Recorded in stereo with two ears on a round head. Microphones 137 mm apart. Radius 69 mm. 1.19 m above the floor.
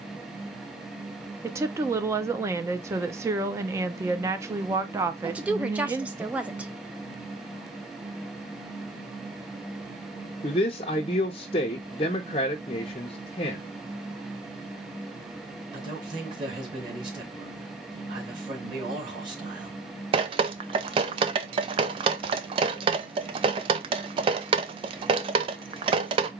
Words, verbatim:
It tipped a little as it landed, so that Cyril and Anthea naturally walked off it. And to do her justice, there wasn't. To this ideal state, democratic nations tend. I don't think there has been any step, either friendly or hostile.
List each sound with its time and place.
1.4 s a woman speaking: 20° right (ahead or behind), 0.7 m
5.2 s a woman speaking: 10° right (ahead or behind), 0.6 m
10.4 s a man speaking: 35° left (ahead or behind), 0.6 m
15.7 s a man speaking: 35° right (ahead or behind), 2.5 m
20.1 s dripping: 35° right (ahead or behind), 0.6 m